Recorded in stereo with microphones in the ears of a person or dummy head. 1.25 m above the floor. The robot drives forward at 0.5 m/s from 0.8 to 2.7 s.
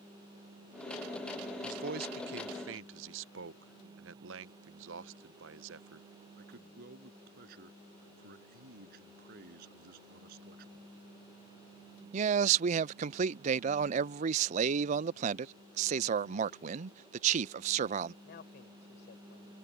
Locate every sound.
1.6 s a man speaking: 50° right (ahead or behind); by 6.1 s 70° right (ahead or behind)
6.4 s a man speaking: 60° right (ahead or behind)
12.1 s a man speaking: 40° right (ahead or behind)
18.2 s a man speaking: 65° left (ahead or behind)